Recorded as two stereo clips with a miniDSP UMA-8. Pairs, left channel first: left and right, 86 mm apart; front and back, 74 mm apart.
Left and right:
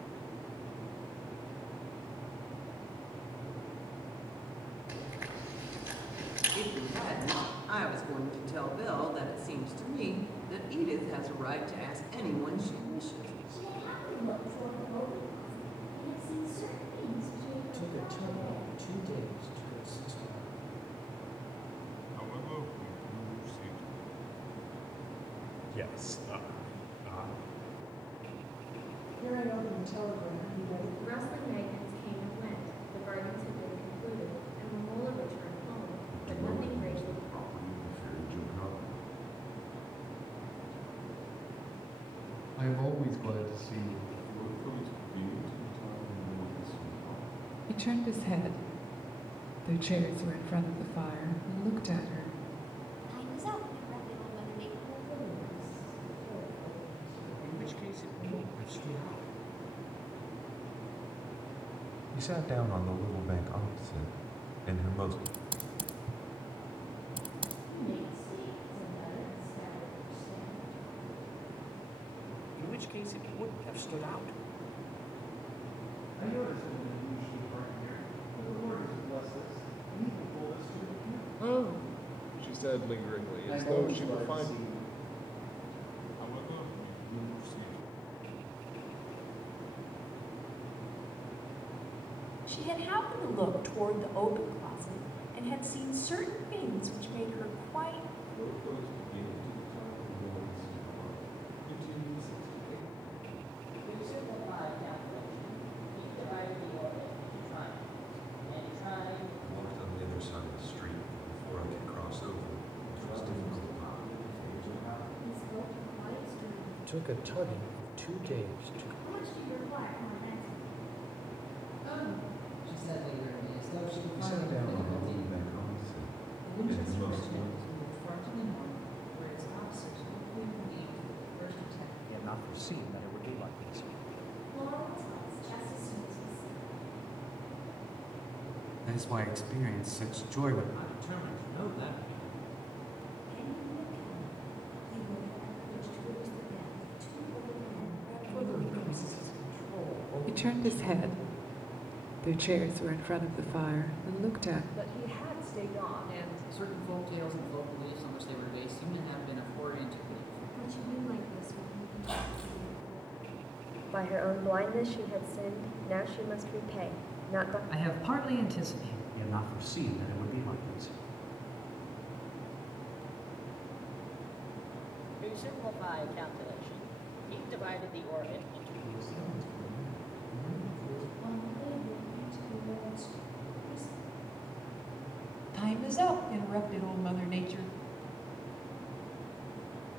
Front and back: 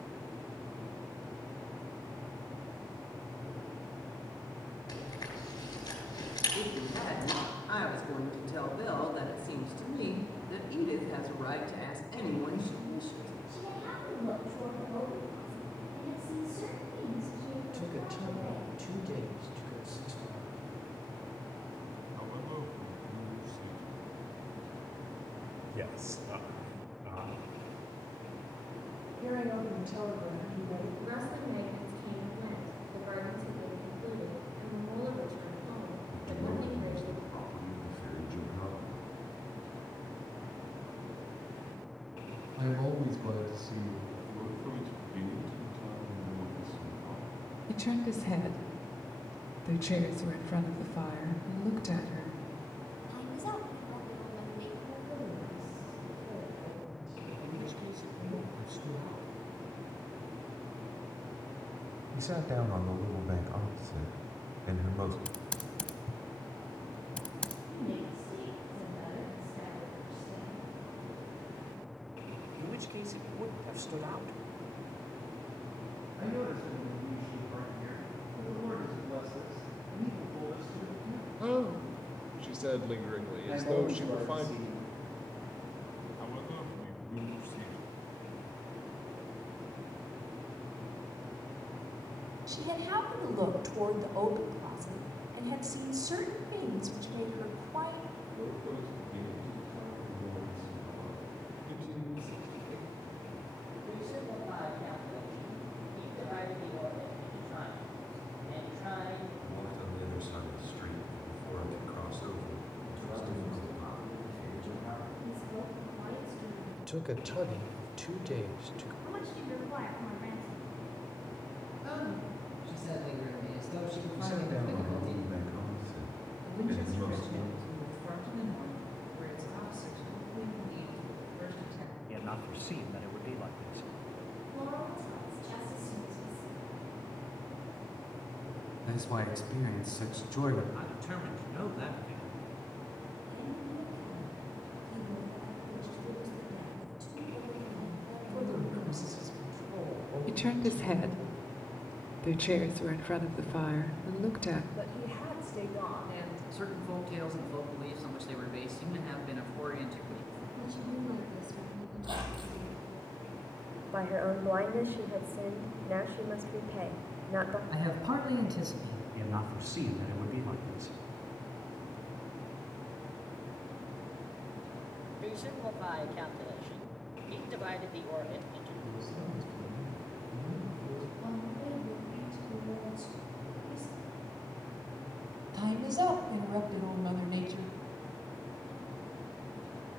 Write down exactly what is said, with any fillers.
If you hadn't, I was going to tell Bill that it seems to me that Edith has a right to ask anyone she wishes. She hadn't looked for her motive, and had seen certain things between her. Took a total of two days to go to sister. However, yes. Uh, uh. Hearing over the telegram, you ready? Wrestling magnates came and went. The gardens had been concluded, and Momola returned home, but nothing greatly. I am always glad to see you. He turned his head. Their chairs were in front of the fire, and looked at her. I was out with He sat down on the little bank opposite, in her most... In which case it wouldn't have stood out. I noticed that when we usually right here, the Lord has blessed us, and He will pull us through the camp. Oh, she said lingeringly, as though she were fine. However, we will see. She had happened to look toward the open closet and had seen certain things which made her quite. Took a tugging of two days to... How much do you require for my ransom? Um, she said lingeringly, as though she could find everything in the deep. The Winchester Regiment moved far to the north, where its officers were clear from the first attack. He had not foreseen that it would be like this. Laurel tells just as soon as we see it. That is why I experienced such joy when I'm determined to know that. He turned his head. Their chairs were in front of the fire, and looked at. But he had stayed on, and certain folk tales and folk beliefs on which they were based seem to have been of Oriental. When she knew like this, by her own blindness she had sinned, now she must repay, not by... I have partly anticipated, yet not foreseen that it would be like this. To simplify calculation, he divided the orbit into... Time is up, interrupted Old Mother Nature.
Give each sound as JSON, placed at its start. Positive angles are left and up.
{"t": 4.9, "sound": "chewing", "azimuth_deg": -20, "distance_m": 4.5}
{"t": 6.5, "sound": "a woman speaking", "azimuth_deg": 0, "distance_m": 3.5}
{"t": 13.5, "sound": "a woman speaking", "azimuth_deg": 90, "distance_m": 8.5}
{"t": 17.6, "sound": "a man speaking", "azimuth_deg": 100, "distance_m": 5.5}
{"t": 22.2, "sound": "a man speaking", "azimuth_deg": 175, "distance_m": 2.5}
{"t": 25.7, "sound": "a man speaking", "azimuth_deg": 170, "distance_m": 1.4}
{"t": 29.2, "sound": "a woman speaking", "azimuth_deg": 110, "distance_m": 8.0}
{"t": 31.0, "sound": "a woman speaking", "azimuth_deg": 145, "distance_m": 6.0}
{"t": 36.1, "sound": "a man speaking", "azimuth_deg": 20, "distance_m": 3.5}
{"t": 42.6, "sound": "a man speaking", "azimuth_deg": 165, "distance_m": 2.5}
{"t": 44.1, "sound": "a man speaking", "azimuth_deg": 105, "distance_m": 3.0}
{"t": 47.7, "sound": "a woman speaking", "azimuth_deg": 25, "distance_m": 1.7}
{"t": 53.1, "sound": "a woman speaking", "azimuth_deg": -5, "distance_m": 3.5}
{"t": 54.8, "sound": "a woman speaking", "azimuth_deg": 95, "distance_m": 4.5}
{"t": 57.4, "sound": "a man speaking", "azimuth_deg": 170, "distance_m": 3.0}
{"t": 62.1, "sound": "a man speaking", "azimuth_deg": -170, "distance_m": 1.3}
{"t": 65.2, "sound": "typing on a keyboard", "azimuth_deg": -75, "distance_m": 0.8}
{"t": 67.7, "sound": "a woman speaking", "azimuth_deg": 105, "distance_m": 5.5}
{"t": 72.6, "sound": "a man speaking", "azimuth_deg": 150, "distance_m": 1.2}
{"t": 76.2, "sound": "a man speaking", "azimuth_deg": 115, "distance_m": 5.0}
{"t": 81.4, "sound": "a man speaking", "azimuth_deg": 125, "distance_m": 0.9}
{"t": 83.5, "sound": "a man speaking", "azimuth_deg": 120, "distance_m": 6.5}
{"t": 86.2, "sound": "a man speaking", "azimuth_deg": 55, "distance_m": 2.0}
{"t": 92.5, "sound": "a woman speaking", "azimuth_deg": 160, "distance_m": 1.8}
{"t": 98.2, "sound": "a man speaking", "azimuth_deg": 110, "distance_m": 8.0}
{"t": 103.8, "sound": "a man speaking", "azimuth_deg": 90, "distance_m": 9.0}
{"t": 109.4, "sound": "a man speaking", "azimuth_deg": 10, "distance_m": 5.5}
{"t": 112.8, "sound": "a man speaking", "azimuth_deg": 85, "distance_m": 9.0}
{"t": 115.2, "sound": "a woman speaking", "azimuth_deg": 115, "distance_m": 9.0}
{"t": 116.8, "sound": "a man speaking", "azimuth_deg": -110, "distance_m": 1.0}
{"t": 119.0, "sound": "a woman speaking", "azimuth_deg": 75, "distance_m": 3.0}
{"t": 121.8, "sound": "a man speaking", "azimuth_deg": 85, "distance_m": 3.0}
{"t": 124.2, "sound": "a man speaking", "azimuth_deg": 115, "distance_m": 5.0}
{"t": 126.5, "sound": "a woman speaking", "azimuth_deg": 115, "distance_m": 7.0}
{"t": 132.1, "sound": "a man speaking", "azimuth_deg": 60, "distance_m": 1.3}
{"t": 134.5, "sound": "a woman speaking", "azimuth_deg": 115, "distance_m": 9.5}
{"t": 138.9, "sound": "a man speaking", "azimuth_deg": -5, "distance_m": 2.0}
{"t": 140.7, "sound": "a man speaking", "azimuth_deg": 85, "distance_m": 4.0}
{"t": 143.3, "sound": "a woman speaking", "azimuth_deg": 145, "distance_m": 7.5}
{"t": 148.1, "sound": "a woman speaking", "azimuth_deg": 155, "distance_m": 2.5}
{"t": 150.3, "sound": "a woman speaking", "azimuth_deg": -50, "distance_m": 0.9}
{"t": 154.7, "sound": "a woman speaking", "azimuth_deg": 15, "distance_m": 1.6}
{"t": 156.5, "sound": "a man speaking", "azimuth_deg": 80, "distance_m": 3.0}
{"t": 160.5, "sound": "a woman speaking", "azimuth_deg": 165, "distance_m": 4.0}
{"t": 162.0, "sound": "a squeak", "azimuth_deg": 170, "distance_m": 4.5}
{"t": 163.9, "sound": "a woman speaking", "azimuth_deg": -170, "distance_m": 1.4}
{"t": 167.7, "sound": "a man speaking", "azimuth_deg": 175, "distance_m": 2.5}
{"t": 169.1, "sound": "a man speaking", "azimuth_deg": 130, "distance_m": 3.0}
{"t": 175.2, "sound": "a man speaking", "azimuth_deg": 120, "distance_m": 1.4}
{"t": 178.8, "sound": "a man speaking", "azimuth_deg": 155, "distance_m": 5.5}
{"t": 181.2, "sound": "a woman speaking", "azimuth_deg": 80, "distance_m": 7.0}
{"t": 185.5, "sound": "a woman speaking", "azimuth_deg": 170, "distance_m": 2.0}